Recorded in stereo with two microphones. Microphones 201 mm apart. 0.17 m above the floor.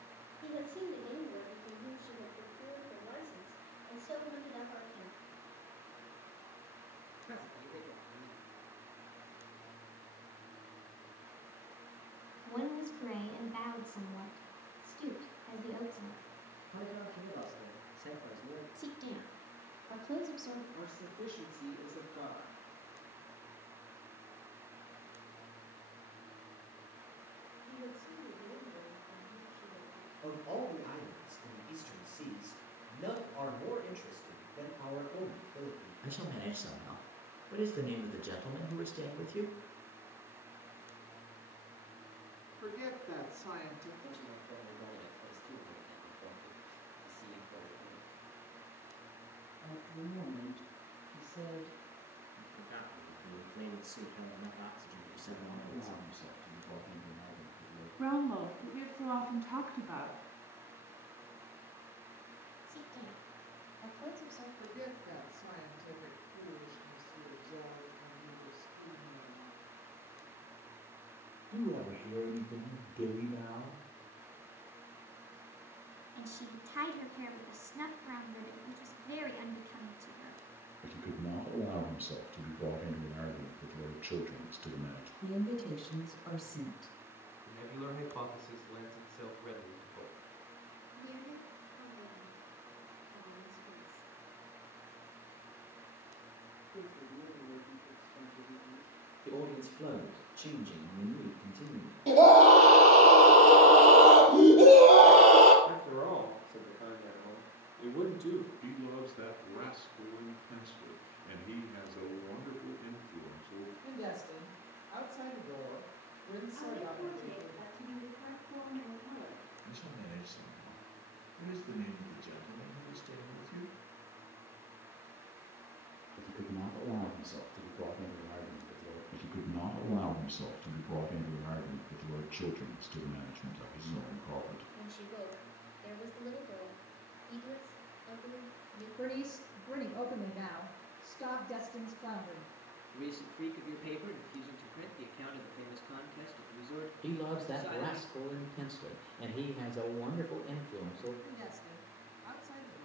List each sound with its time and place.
0.4 s a woman speaking: 25° right (ahead or behind), 4.5 m; by 5.1 s 5° left (ahead or behind), 4.5 m
7.3 s a man speaking: 60° right (ahead or behind), 2 m
12.5 s a woman speaking: 5° left (ahead or behind), 1.5 m
16.7 s a man speaking: 50° right (ahead or behind), 1.8 m
18.8 s a woman speaking: 20° right (ahead or behind), 2.5 m
20.7 s a woman speaking: 35° right (ahead or behind), 4 m
27.7 s a woman speaking: 15° right (ahead or behind), 4 m
30.2 s a man speaking: 5° right (ahead or behind), 4.5 m
36.0 s a man speaking: 10° right (ahead or behind), 2.0 m
42.6 s a woman speaking: 15° right (ahead or behind), 1.7 m
44.0 s a man speaking: 30° right (ahead or behind), 4.5 m
49.6 s a woman speaking: 5° right (ahead or behind), 3 m
52.4 s a man speaking: 50° right (ahead or behind), 2 m
55.1 s a man speaking: 10° left (ahead or behind), 3.5 m
58.0 s a woman speaking: 10° right (ahead or behind), 1.2 m
62.7 s a woman speaking: 15° right (ahead or behind), 4.5 m
64.6 s a woman speaking: 50° right (ahead or behind), 2.5 m
71.5 s a man speaking: 10° right (ahead or behind), 3 m
76.2 s a woman speaking: 15° right (ahead or behind), 1.5 m
80.8 s a man speaking: 10° right (ahead or behind), 2.5 m
85.2 s a woman speaking: centre (ahead or behind), 1.6 m
87.5 s a man speaking: 5° left (ahead or behind), 1.7 m
91.0 s a woman speaking: 15° right (ahead or behind), 1.9 m
96.7 s a woman speaking: 10° right (ahead or behind), 5 m
99.2 s a man speaking: 10° right (ahead or behind), 3.5 m
102.1 s a scream: 35° right (ahead or behind), 3 m
105.7 s a man speaking: 35° right (ahead or behind), 3.5 m
108.6 s a man speaking: 25° right (ahead or behind), 2 m
113.8 s a woman speaking: 15° right (ahead or behind), 5.5 m
116.5 s a woman speaking: 5° right (ahead or behind), 4 m
119.7 s a man speaking: 50° right (ahead or behind), 3.5 m
126.2 s a man speaking: 20° right (ahead or behind), 3 m
129.1 s a man speaking: 10° left (ahead or behind), 1.6 m
134.8 s a woman speaking: centre (ahead or behind), 2.5 m
139.0 s a woman speaking: 5° left (ahead or behind), 3 m
142.9 s a man speaking: 25° right (ahead or behind), 1.5 m
147.0 s a man speaking: centre (ahead or behind), 4 m
151.2 s a woman speaking: 15° right (ahead or behind), 1.2 m